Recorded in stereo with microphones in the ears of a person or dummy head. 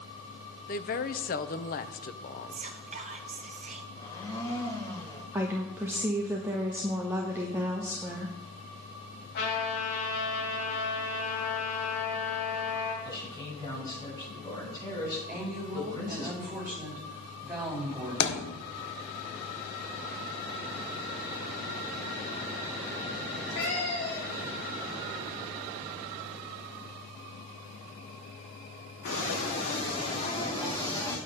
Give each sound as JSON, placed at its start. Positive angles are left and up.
{"t": 0.7, "sound": "a woman speaking", "side_deg": 45, "distance_m": 0.7}
{"t": 2.5, "sound": "whispering", "side_deg": -40, "distance_m": 1.4}
{"t": 4.0, "sound": "a blender", "side_deg": 20, "distance_m": 2.5}
{"t": 5.3, "sound": "a woman speaking", "side_deg": -15, "distance_m": 1.1}
{"t": 9.3, "sound": "a trumpet", "side_deg": 50, "distance_m": 4.0}
{"t": 13.0, "sound": "a man speaking", "side_deg": 20, "distance_m": 7.0}
{"t": 15.3, "sound": "a woman speaking", "side_deg": -10, "distance_m": 5.0}
{"t": 18.2, "sound": "a thud", "side_deg": 70, "distance_m": 1.4}
{"t": 23.5, "sound": "a cat meowing", "side_deg": 45, "distance_m": 4.0}
{"t": 29.1, "sound": "footsteps", "side_deg": 60, "distance_m": 4.0}